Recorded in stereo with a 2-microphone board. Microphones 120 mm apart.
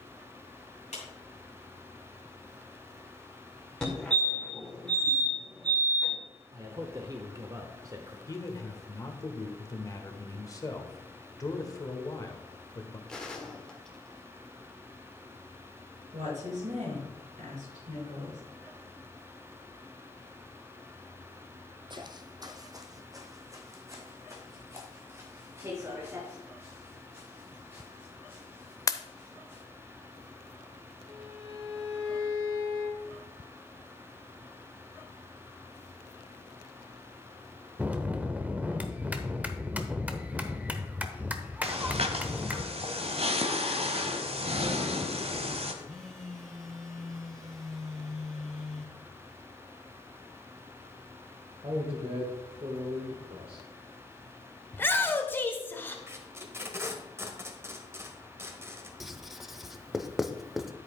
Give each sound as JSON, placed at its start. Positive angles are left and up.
{"t": 0.9, "sound": "a clap", "side_deg": 65, "distance_m": 3.5}
{"t": 3.8, "sound": "a fire alarm", "side_deg": 10, "distance_m": 2.5}
{"t": 6.5, "sound": "a man speaking", "side_deg": -30, "distance_m": 0.9}
{"t": 8.3, "sound": "a man speaking", "side_deg": 30, "distance_m": 1.3}
{"t": 13.1, "sound": "a gunshot", "side_deg": 5, "distance_m": 1.5}
{"t": 16.1, "sound": "a woman speaking", "side_deg": -80, "distance_m": 5.0}
{"t": 21.9, "sound": "footsteps", "side_deg": -40, "distance_m": 0.7}
{"t": 28.9, "sound": "a pop", "side_deg": 30, "distance_m": 0.7}
{"t": 31.1, "sound": "a violin", "side_deg": -35, "distance_m": 2.0}
{"t": 37.8, "sound": "a bell", "side_deg": -10, "distance_m": 0.8}
{"t": 41.6, "sound": "breathing", "side_deg": -55, "distance_m": 1.0}
{"t": 45.8, "sound": "a phone buzzing", "side_deg": 5, "distance_m": 1.2}
{"t": 51.6, "sound": "a man speaking", "side_deg": -55, "distance_m": 2.0}
{"t": 54.7, "sound": "a shout", "side_deg": 20, "distance_m": 1.3}
{"t": 56.1, "sound": "tape being pulled", "side_deg": -20, "distance_m": 1.1}
{"t": 59.0, "sound": "writing", "side_deg": 0, "distance_m": 0.7}